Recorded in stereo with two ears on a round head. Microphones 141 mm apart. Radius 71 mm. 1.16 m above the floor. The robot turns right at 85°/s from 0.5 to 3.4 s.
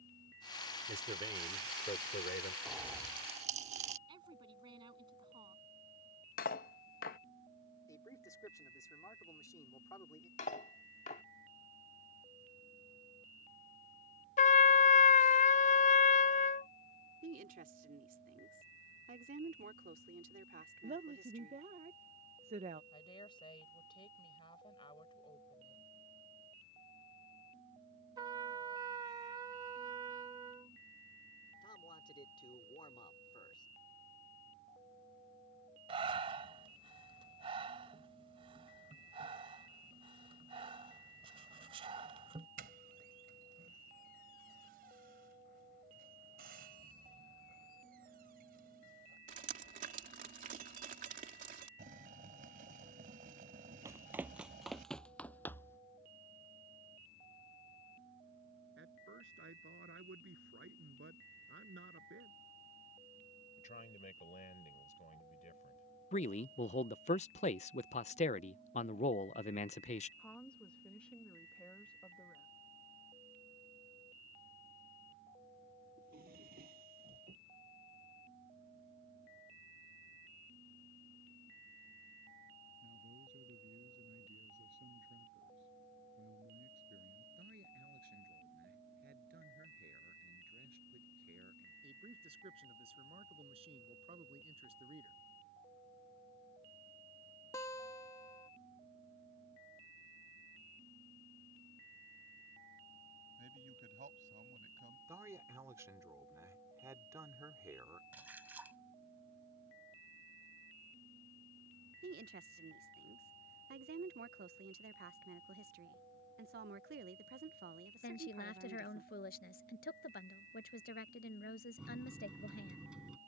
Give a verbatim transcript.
Mister Vane spoke to the raven. Everybody ran out into the hall. A brief description of this remarkable machine will probably... Being interested in these things, I examined more closely into their past medical Lovely history. Lovely to be back. Sit down. I dare say it would take me half an hour to open it. Tom wanted it to warm up first. I thought I would be frightened, but I'm not a bit. Trying to make a landing was going to be different. Greeley will hold the first place with posterity on the roll of emancipation. Hans was finishing the repairs of the wreck. Now those are the views and ideas of some trappers. While my experience... Darya Alexandrovna had done her hair and dressed with care and... A brief description of this remarkable machine will probably interest the reader. Maybe you could help some when it comes... Darya Alexandrovna had done her hair... Being interested in these things, I examined more closely into their past medical history, and saw more clearly the present folly of a certain Then she laughed at her own foolishness and took the bundle, which was directed in Rose's unmistakable hand.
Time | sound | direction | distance
0.9 | a man speaking | 60° right | ?
2.6 | a pop | 175° left | ?
4.1 | a woman speaking | 30° right (ahead or behind) | ?
6.4 | cutlery clinking | 60° left (ahead or behind) | ?
7.9 | a man speaking | 20° left (ahead or behind) | ?
10.4 | cutlery clinking | 45° left (ahead or behind) | ?
14.4 | a trumpet | 50° left (ahead or behind) | ?
17.2 | a woman speaking | 55° right (ahead or behind) | ?
20.8 | a woman speaking | 40° right (ahead or behind) | ?
22.9 | a woman speaking | 30° left (ahead or behind) | ?
28.2 | a trumpet | 25° right (ahead or behind) | ?
31.6 | a man speaking | 30° left (ahead or behind) | ?
35.9 | breathing | 35° right (ahead or behind) | ?
42.6 | a doorbell | 60° right (ahead or behind) | ?
49.3 | dripping | 55° right (ahead or behind) | ?
51.8 | boiling | 55° right (ahead or behind) | ?
53.9 | running footsteps | 20° right (ahead or behind) | ?
58.8 | a man speaking | 80° right | ?
63.6 | a man speaking | 50° left (ahead or behind) | ?
66.1 | a man speaking | 45° left (ahead or behind) | ?
70.2 | a woman speaking | 10° left (ahead or behind) | ?
76.0 | a drawer | 60° right (ahead or behind) | ?
82.8 | a man speaking | 85° right | ?
87.4 | a man speaking | 65° right (ahead or behind) | ?
91.8 | a man speaking | 40° right (ahead or behind) | ?
97.5 | a guitar | 20° left (ahead or behind) | ?
103.4 | a man speaking | 50° right (ahead or behind) | ?
105.1 | a man speaking | 20° right (ahead or behind) | ?
108.1 | a splash | 10° right (ahead or behind) | ?
112.0 | a woman speaking | 65° right (ahead or behind) | ?
118.0 | a woman speaking | 60° left (ahead or behind) | ?
121.8 | a microwave | 5° right (ahead or behind) | ?